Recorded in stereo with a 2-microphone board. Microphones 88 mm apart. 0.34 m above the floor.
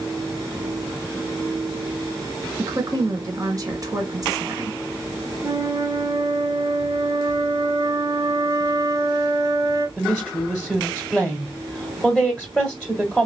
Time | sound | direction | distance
2.6 | a woman speaking | 40° right (ahead or behind) | 1.3 m
5.4 | a flute | 35° right (ahead or behind) | 2 m
10.0 | a woman speaking | centre (ahead or behind) | 1.3 m